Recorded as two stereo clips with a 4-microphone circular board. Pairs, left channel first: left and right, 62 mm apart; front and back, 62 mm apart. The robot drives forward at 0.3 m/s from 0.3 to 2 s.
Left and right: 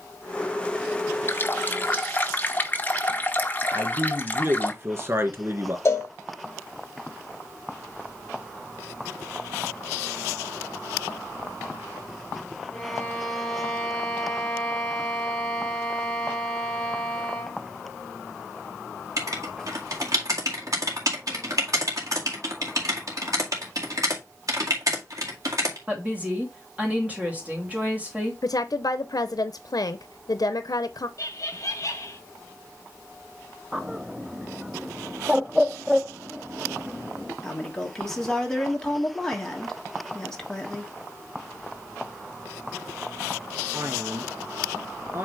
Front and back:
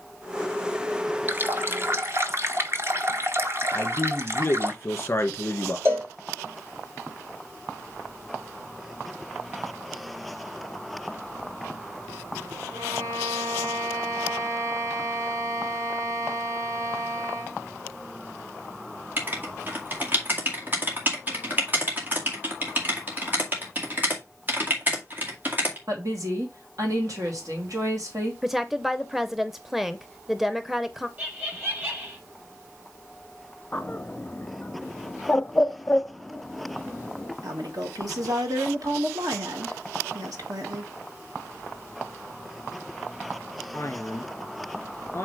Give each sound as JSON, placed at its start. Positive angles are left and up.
{"t": 1.3, "sound": "a running tap", "azimuth_deg": 130, "distance_m": 0.7}
{"t": 3.7, "sound": "a man speaking", "azimuth_deg": -50, "distance_m": 1.9}
{"t": 5.8, "sound": "a cowbell", "azimuth_deg": 130, "distance_m": 1.6}
{"t": 12.7, "sound": "a violin", "azimuth_deg": 160, "distance_m": 1.3}
{"t": 19.2, "sound": "writing", "azimuth_deg": -120, "distance_m": 2.0}
{"t": 25.9, "sound": "a woman speaking", "azimuth_deg": -155, "distance_m": 2.5}
{"t": 28.4, "sound": "a woman speaking", "azimuth_deg": 95, "distance_m": 0.5}
{"t": 31.2, "sound": "laughter", "azimuth_deg": 125, "distance_m": 2.0}
{"t": 33.7, "sound": "a bird", "azimuth_deg": -30, "distance_m": 0.8}
{"t": 37.4, "sound": "a woman speaking", "azimuth_deg": 170, "distance_m": 1.7}
{"t": 43.7, "sound": "a man speaking", "azimuth_deg": -45, "distance_m": 1.7}